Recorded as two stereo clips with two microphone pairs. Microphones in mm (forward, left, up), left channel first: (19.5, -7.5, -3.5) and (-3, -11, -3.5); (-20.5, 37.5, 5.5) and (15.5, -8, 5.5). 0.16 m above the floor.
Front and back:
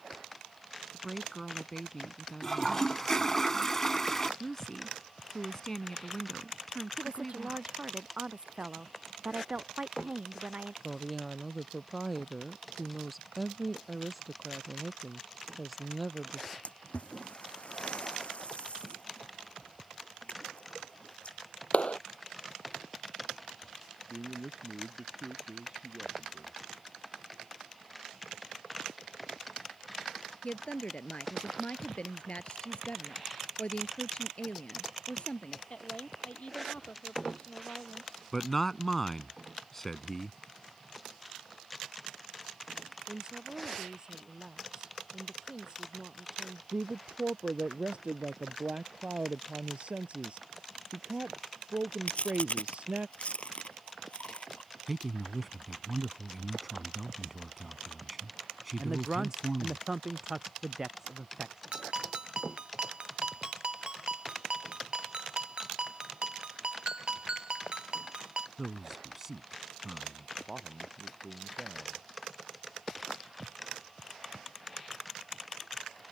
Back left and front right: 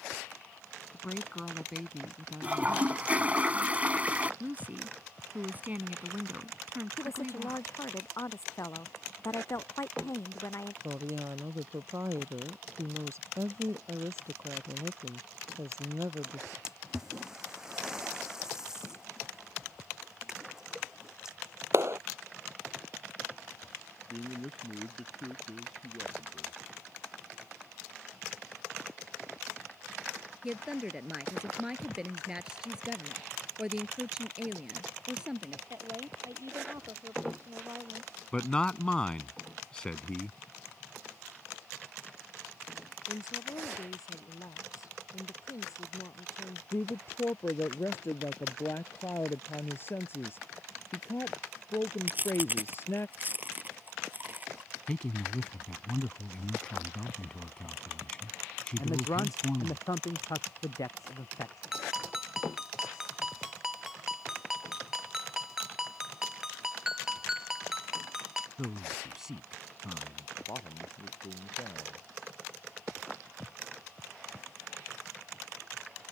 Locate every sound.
0.9 s a woman speaking: 90° left; by 3.4 s 50° right
2.4 s a toilet flushing: 35° right
4.4 s a woman speaking: 40° right
7.0 s a woman speaking: 160° left
10.8 s a woman speaking: 85° right
16.6 s a splash: 25° left
21.7 s a clap: 15° right
24.1 s a man speaking: 145° right
30.4 s a woman speaking: 20° left
35.7 s a woman speaking: 20° right
38.3 s a man speaking: 70° left
43.1 s a woman speaking: 130° left
46.7 s a woman speaking: 170° left
52.1 s chewing: straight ahead
54.9 s a man speaking: 105° left
58.8 s a man speaking: 120° left
61.7 s a ringtone: 135° right
68.6 s a man speaking: 125° right
70.4 s a man speaking: 105° left